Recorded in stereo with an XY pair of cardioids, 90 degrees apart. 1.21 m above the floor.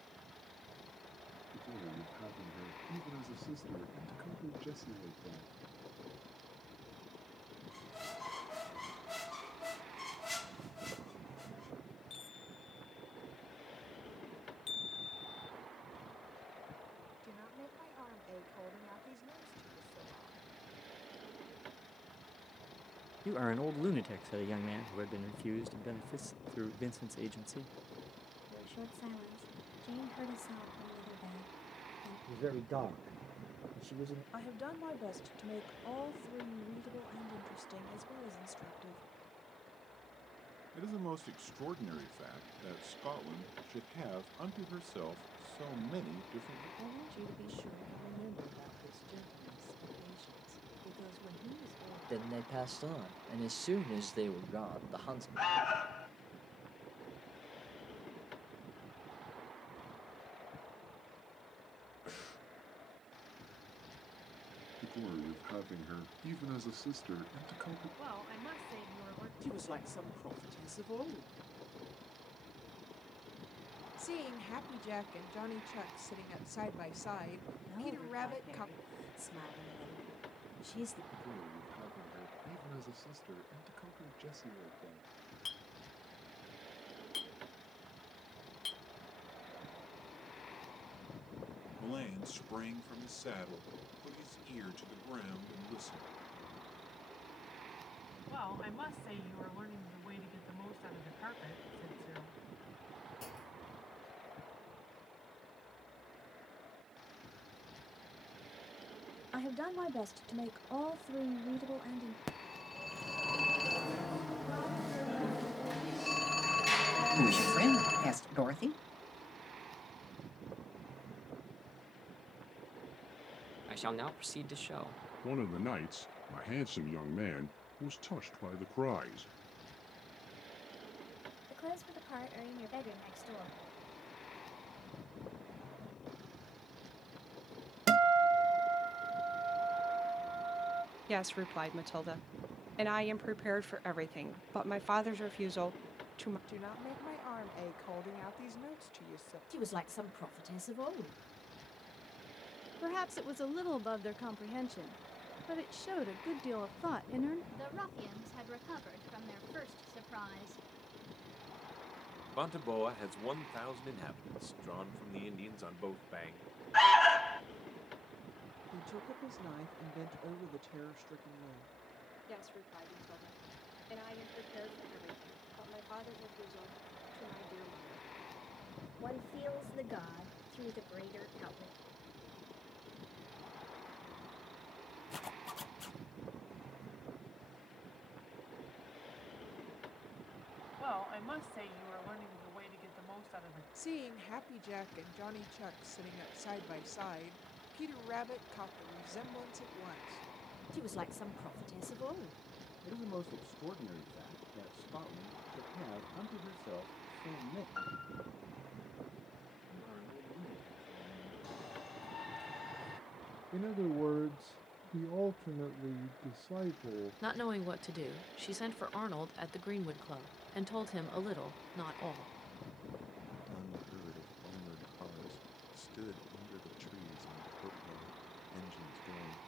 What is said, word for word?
Victoria with Carpenter, even as a sister, and to cope with Jessie like that. Do not make my arm ache holding out these notes to you so long. You are an old lunatic, said a young man who had been refused benefits through Vincent's agency. For a short silence, Jane heard a sound from the other bed. It was very dark. She was in... I have done my best to make all three readable and interesting, as well as instructive. It is a most extraordinary fact that Scotland should have unto herself so many different... I want you to be sure to remember about this gentleman's patience, because when he was born... Then they passed on, and as soon as they were gone, the huntsman... Glory of having her, even as a sister, and to cope with... Well, I must say, Norbert, she was like some prophetess of old. Seeing Happy Jack and Johnny Chuck sitting up side by side, no, Peter Rabbit come smiling a little. She's the glory of having her, even as a sister, and to cope with Jessie like that. Mullane sprang from his saddle, put his ear to the ground, and listened. Well, I must say you are learning the way to get the most out of the carpet, said Cyril. I have done my best to make all three readable and in... Who's your friend? Asked Dorothy. I shall now proceed to show. One of the knights, a handsome young man, was touched by the cries. The clothes for the part are in your bedroom next door. Yes, replied Matilda, and I am prepared for everything, but my father's refusal to... Do not make my arm ache holding out these notes to you, sir. She was like some prophetess of old. Perhaps it was a little above their comprehension, but it showed a good deal of thought in her. The ruffians had recovered from their first surprise. Fonteboa has one thousand inhabitants, drawn from the Indians on both banks. He took up his knife and bent over the terror-stricken man. Yes, replied Matilda, and I am prepared for everything, but my father's refusal to my dear mother. One feels the God through the greater outlet. Well, I must say you are learning the way to get the most out of it. Seeing Happy Jack and Johnny Chuck sitting up side by side, Peter Rabbit caught the resemblance at once. She was like some prophetess of old. It is a most extraordinary fact that Scotland should have unto herself so many. In other words, the alternately disciple. Not knowing what to do, she sent for Arnold at the Greenwood Club and told him a little, not all. Unheard of armored cars stood under the trees on the courtyard, engines going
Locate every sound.
1.5 s a man speaking: 10° right, 1.9 m
7.7 s a squeak: 20° left, 1.0 m
12.1 s a chime: 60° left, 0.8 m
17.2 s a woman speaking: 15° right, 2 m
23.2 s a man speaking: 15° left, 0.5 m
28.5 s a woman speaking: 70° left, 1.7 m
32.3 s a man speaking: 65° right, 0.8 m
34.3 s a woman speaking: 50° left, 0.8 m
40.7 s a man speaking: 55° right, 1.0 m
46.8 s a woman speaking: 70° right, 1.0 m
52.1 s a man speaking: 35° right, 1.0 m
55.4 s an alarm: 65° left, 1.2 m
62.1 s breathing: 65° left, 1.6 m
64.8 s a man speaking: 70° right, 1.2 m
68.0 s a woman speaking: 55° right, 1.2 m
69.4 s a woman speaking: 40° left, 2 m
74.0 s a woman speaking: 60° left, 1.1 m
77.7 s a woman speaking: 35° left, 2.5 m
81.1 s a man speaking: 30° right, 1.2 m
85.5 s a clink: 50° left, 0.7 m
91.8 s a man speaking: 60° left, 1.8 m
98.3 s a woman speaking: 60° left, 3.5 m
103.2 s a clunk: 60° left, 3.5 m
109.3 s a woman speaking: straight ahead, 0.9 m
112.3 s a phone ringing: 15° left, 1.1 m
117.2 s a man speaking: 45° left, 3 m
123.7 s a man speaking: 25° right, 1.1 m
125.2 s a man speaking: 50° left, 0.6 m
131.5 s a woman speaking: 60° left, 1.4 m
137.9 s a guitar: 65° right, 1.0 m
141.1 s a woman speaking: 10° right, 0.7 m
146.5 s a woman speaking: 65° left, 0.5 m
149.5 s a woman speaking: 70° left, 1.5 m
152.8 s a woman speaking: 20° left, 0.5 m
157.5 s a woman speaking: 10° right, 1.2 m
162.4 s a man speaking: 15° left, 1.2 m
166.7 s an alarm: 25° left, 2.5 m
168.7 s a woman speaking: 60° right, 0.6 m
172.3 s a woman speaking: 55° left, 3 m
179.0 s a woman speaking: 60° left, 1.5 m
185.1 s a zipper: 40° left, 0.9 m
190.8 s a woman speaking: straight ahead, 3.5 m
193.8 s a woman speaking: 60° left, 0.6 m
200.7 s a woman speaking: 55° left, 0.9 m
202.8 s a man speaking: 50° left, 1.1 m
207.8 s a piano: 45° left, 2.5 m
209.7 s a man speaking: 60° left, 1.7 m
211.4 s a shout: 60° left, 3.5 m
213.5 s a man speaking: 25° right, 0.7 m
217.2 s a woman speaking: 20° left, 0.9 m
223.3 s a man speaking: 50° left, 0.5 m